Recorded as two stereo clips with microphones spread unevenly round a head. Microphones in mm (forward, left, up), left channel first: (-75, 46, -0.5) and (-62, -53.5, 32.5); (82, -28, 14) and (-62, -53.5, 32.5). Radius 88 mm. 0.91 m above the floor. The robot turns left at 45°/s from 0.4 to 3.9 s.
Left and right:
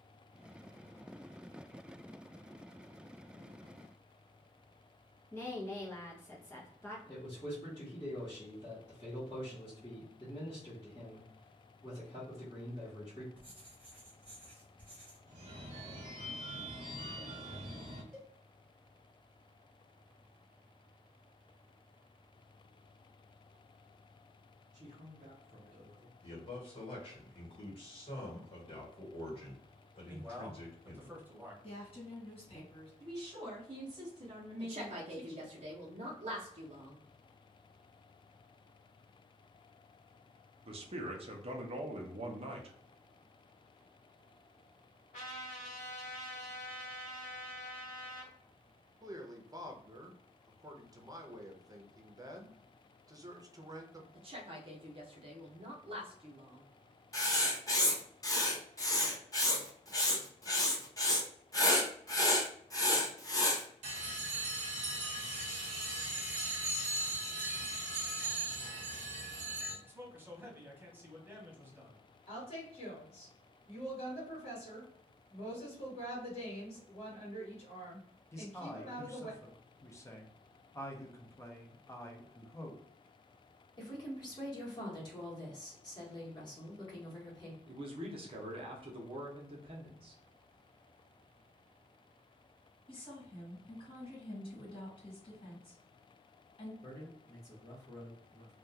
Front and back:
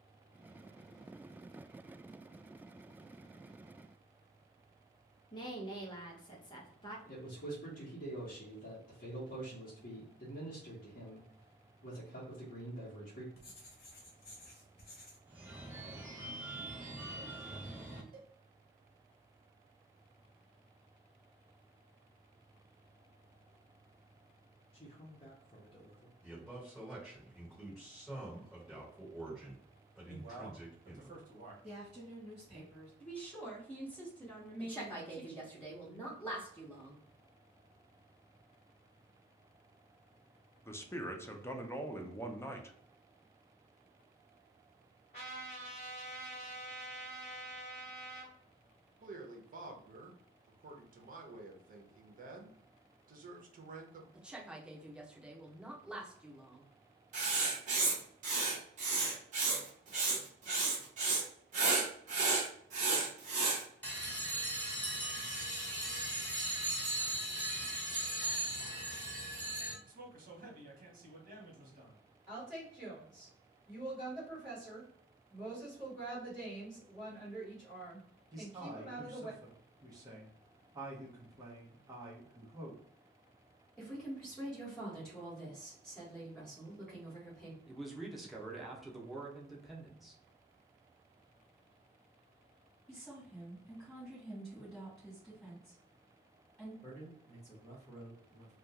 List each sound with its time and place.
5.3 s a woman speaking: 55° left, 0.7 m
7.1 s a man speaking: 40° left, 0.9 m
13.4 s writing: 10° right, 0.8 m
15.3 s a phone ringing: 90° right, 0.9 m
18.1 s a cowbell: 160° right, 0.8 m
24.7 s a man speaking: 30° right, 0.6 m
26.2 s a man speaking: 95° left, 1.4 m
30.1 s a man speaking: 170° right, 1.1 m
31.6 s a woman speaking: 90° left, 1.6 m
33.0 s a woman speaking: 40° right, 0.8 m
34.6 s a woman speaking: 60° right, 0.7 m
40.6 s a man speaking: 50° right, 0.5 m
45.1 s a trumpet: 70° left, 1.0 m
49.0 s a man speaking: 150° right, 0.7 m
54.1 s a woman speaking: 80° right, 0.9 m
57.1 s writing: 145° left, 1.0 m
63.8 s a bell: 75° right, 0.9 m
69.8 s a man speaking: 170° right, 1.2 m
72.3 s a woman speaking: 100° left, 1.3 m
78.3 s a man speaking: 120° left, 0.7 m
83.8 s a woman speaking: 90° left, 1.3 m
87.7 s a man speaking: 70° right, 0.8 m
92.9 s a woman speaking: 95° left, 1.6 m
96.8 s a man speaking: 70° left, 1.1 m